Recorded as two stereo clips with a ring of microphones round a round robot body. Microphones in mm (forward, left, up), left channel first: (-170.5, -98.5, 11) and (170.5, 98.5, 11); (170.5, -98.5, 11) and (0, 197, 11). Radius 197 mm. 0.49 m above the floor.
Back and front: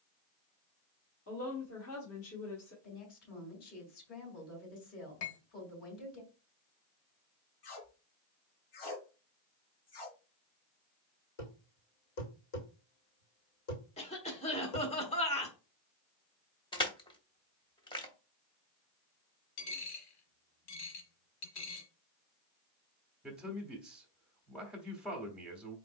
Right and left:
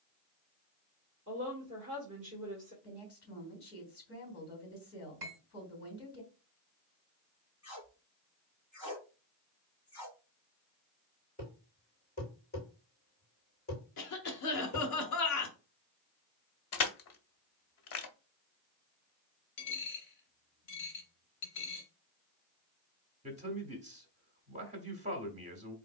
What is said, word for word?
Alone with her husband, she would have said. The next moment, she had scrambled over the sill, pulled the window down. Now tell me this, why have you followed me as a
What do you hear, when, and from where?
1.3 s a woman speaking: straight behind, 1.4 m
2.8 s a woman speaking: 120° right, 3 m
5.2 s cutlery clinking: 175° left, 1.2 m
7.6 s tape being pulled: 115° right, 2.5 m
11.4 s a thud: 135° right, 3 m
14.0 s a cough: 80° right, 1.1 m
16.7 s crushing: 75° right, 0.7 m
19.6 s a dropped coin: 110° right, 1.2 m
23.2 s a man speaking: 110° left, 1.1 m